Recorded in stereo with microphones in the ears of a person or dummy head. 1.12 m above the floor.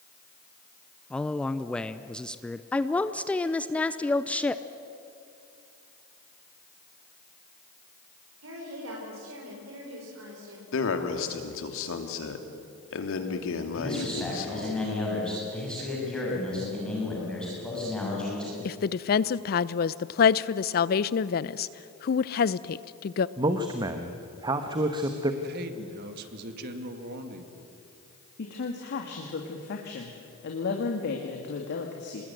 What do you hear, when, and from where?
1.1 s a man speaking: 5° left (ahead or behind), 0.5 m
2.7 s a woman speaking: 10° left (ahead or behind), 0.6 m
8.4 s a woman speaking: 80° right, 5.5 m
10.7 s a man speaking: 75° left (ahead or behind), 3 m
13.7 s a man speaking: 5° left (ahead or behind), 6.5 m
18.6 s a woman speaking: 50° left (ahead or behind), 0.7 m
23.4 s a man speaking: 25° right (ahead or behind), 1.2 m
25.4 s a man speaking: 55° right (ahead or behind), 2.5 m
28.4 s a woman speaking: 55° left (ahead or behind), 2 m